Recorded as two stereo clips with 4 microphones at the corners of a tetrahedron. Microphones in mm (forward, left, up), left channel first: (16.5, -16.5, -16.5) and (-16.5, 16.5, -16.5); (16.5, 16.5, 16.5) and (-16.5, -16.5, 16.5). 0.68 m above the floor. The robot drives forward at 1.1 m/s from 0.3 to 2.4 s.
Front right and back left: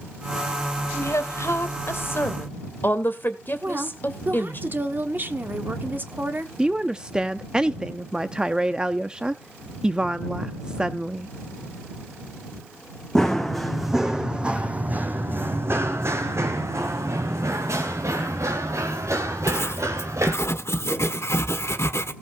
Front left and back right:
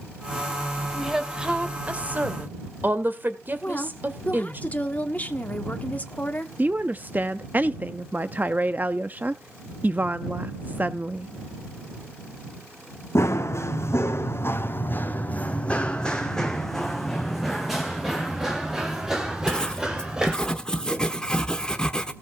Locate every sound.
0.9 s a woman speaking: 55° right, 3 m; by 4.6 s 90° right, 2.5 m
3.6 s a woman speaking: 100° left, 1.7 m
6.6 s a woman speaking: 160° right, 0.7 m
13.2 s running footsteps: 35° left, 1.7 m; by 20.3 s 150° left, 4 m
19.5 s writing: 30° right, 1.5 m